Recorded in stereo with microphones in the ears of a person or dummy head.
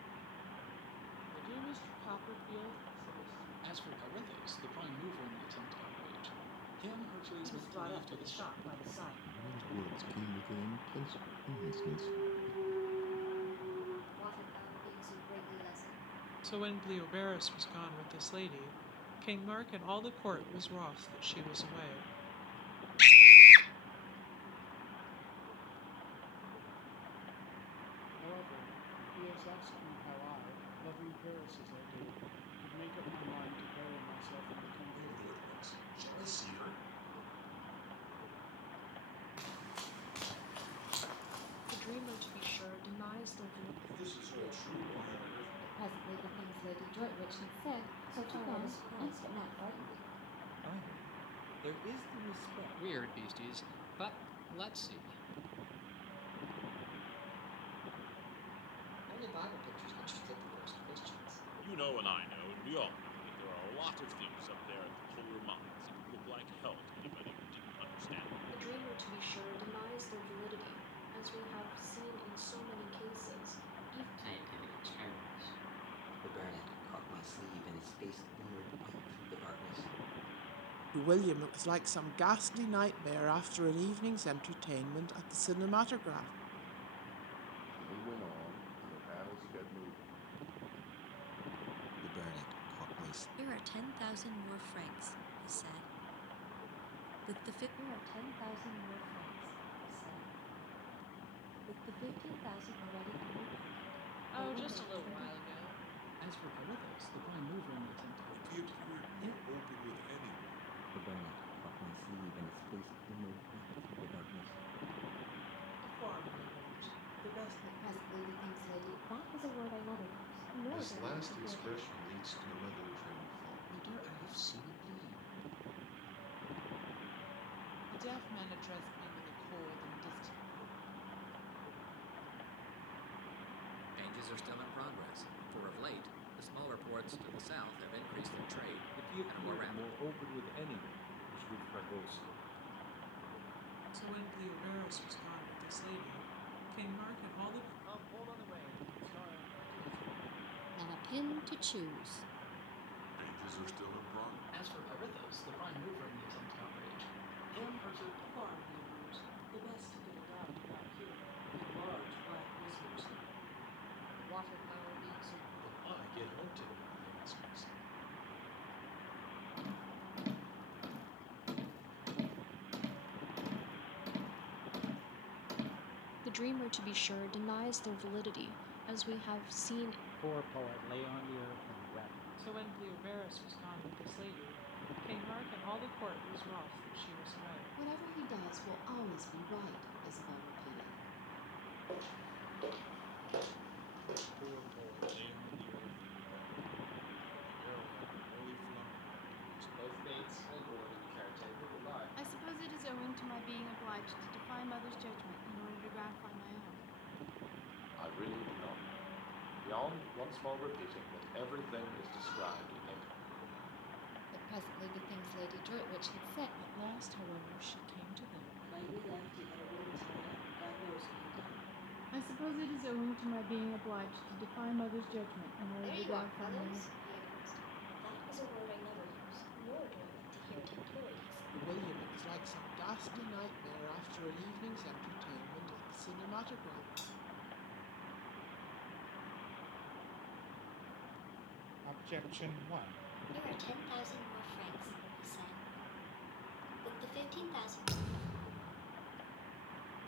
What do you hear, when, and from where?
1.3 s a woman speaking: 35° left (ahead or behind), 1.2 m
3.6 s a man speaking: 30° right (ahead or behind), 2 m
7.4 s a man speaking: centre (ahead or behind), 2.5 m
9.2 s a man speaking: 25° left (ahead or behind), 0.6 m
11.5 s a clunk: 45° right (ahead or behind), 3 m
14.1 s a woman speaking: 50° left (ahead or behind), 2.5 m
16.4 s a woman speaking: 5° right (ahead or behind), 0.8 m
23.0 s a scream: 50° left (ahead or behind), 0.8 m
28.2 s a man speaking: 35° left (ahead or behind), 0.9 m
34.9 s a man speaking: 85° right, 5.5 m
39.4 s running footsteps: 5° right (ahead or behind), 2.5 m; by 42.6 s 30° left (ahead or behind), 3.5 m
41.7 s a woman speaking: 10° left (ahead or behind), 2 m
43.8 s a man speaking: 60° right (ahead or behind), 4.5 m
45.6 s a woman speaking: 30° left (ahead or behind), 1.6 m
48.1 s a woman speaking: 30° right (ahead or behind), 2 m
50.6 s a man speaking: 35° right (ahead or behind), 0.7 m
52.8 s a man speaking: centre (ahead or behind), 0.8 m
59.1 s a man speaking: 35° right (ahead or behind), 5 m
61.6 s a man speaking: 45° left (ahead or behind), 0.7 m
68.5 s a woman speaking: 10° right (ahead or behind), 3 m
74.2 s a man speaking: 10° right (ahead or behind), 7.5 m
76.2 s a man speaking: 5° left (ahead or behind), 4 m
80.9 s a woman speaking: 65° right (ahead or behind), 0.5 m
87.7 s a man speaking: 5° right (ahead or behind), 1.1 m
92.0 s a man speaking: centre (ahead or behind), 0.5 m
93.4 s a woman speaking: 60° right (ahead or behind), 0.5 m
97.8 s a woman speaking: 15° right (ahead or behind), 1.2 m
104.3 s a woman speaking: centre (ahead or behind), 2.0 m
106.2 s a man speaking: 50° right (ahead or behind), 0.7 m
108.3 s a man speaking: 50° right (ahead or behind), 1.2 m
110.9 s a man speaking: 15° right (ahead or behind), 0.6 m
115.8 s a woman speaking: 20° right (ahead or behind), 5.5 m
117.6 s a woman speaking: 60° left (ahead or behind), 3 m
119.0 s a woman speaking: 20° left (ahead or behind), 1.5 m
120.7 s a man speaking: 5° right (ahead or behind), 3.5 m
123.7 s a man speaking: 15° left (ahead or behind), 2 m
127.9 s a woman speaking: 15° left (ahead or behind), 1.2 m
134.0 s a man speaking: 70° right (ahead or behind), 1.1 m
139.0 s a man speaking: 5° left (ahead or behind), 0.9 m
143.9 s a woman speaking: 80° right, 1.8 m
147.8 s a man speaking: 10° right (ahead or behind), 1.0 m
150.8 s a woman speaking: 25° right (ahead or behind), 0.5 m
153.2 s a man speaking: 90° right, 1.8 m
154.5 s a man speaking: 5° left (ahead or behind), 6.5 m
158.2 s a woman speaking: 25° right (ahead or behind), 3.5 m
164.2 s a woman speaking: 20° right (ahead or behind), 1.6 m
165.6 s a man speaking: 50° left (ahead or behind), 4 m
169.6 s a rattle: 20° right (ahead or behind), 2.5 m
176.2 s a woman speaking: 35° left (ahead or behind), 0.7 m
180.1 s a man speaking: 30° left (ahead or behind), 0.6 m
182.4 s a woman speaking: 5° right (ahead or behind), 1.3 m
187.8 s a woman speaking: 75° left (ahead or behind), 1.4 m
191.9 s footsteps: 10° right (ahead or behind), 2 m; by 195.2 s 70° right (ahead or behind), 3 m
194.2 s a man speaking: 40° right (ahead or behind), 1.6 m
199.8 s a man speaking: 15° left (ahead or behind), 3.5 m
202.2 s a woman speaking: centre (ahead or behind), 1.1 m
208.0 s a man speaking: 10° left (ahead or behind), 2.0 m
212.1 s a cat meowing: 40° left (ahead or behind), 1.3 m
214.3 s a woman speaking: 20° left (ahead or behind), 2 m
216.6 s a woman speaking: 45° right (ahead or behind), 1.3 m
218.6 s a woman speaking: 15° left (ahead or behind), 4 m
222.1 s a woman speaking: 10° right (ahead or behind), 1.0 m
225.8 s a woman speaking: 30° left (ahead or behind), 5 m
228.0 s a woman speaking: 40° left (ahead or behind), 6 m
231.5 s a woman speaking: 30° left (ahead or behind), 1.4 m
237.0 s a bell: 35° left (ahead or behind), 5.5 m
241.8 s a man speaking: 35° right (ahead or behind), 0.7 m
243.3 s a woman speaking: 30° left (ahead or behind), 4.5 m
247.9 s a thud: centre (ahead or behind), 1.0 m